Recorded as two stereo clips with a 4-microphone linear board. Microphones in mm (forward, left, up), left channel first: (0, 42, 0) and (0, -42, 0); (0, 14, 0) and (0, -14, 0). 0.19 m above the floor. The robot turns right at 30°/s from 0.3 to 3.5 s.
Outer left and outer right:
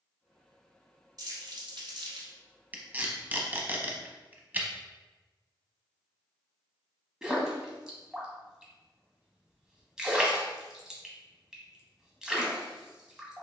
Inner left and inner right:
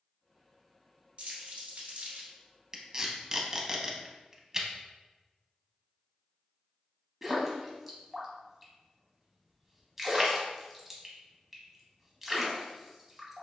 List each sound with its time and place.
1.2 s crumpling: 45° right (ahead or behind), 1.5 m; by 2.3 s 70° right (ahead or behind), 1.5 m
2.7 s tape being pulled: 20° right (ahead or behind), 0.7 m
7.2 s a splash: 5° right (ahead or behind), 1.0 m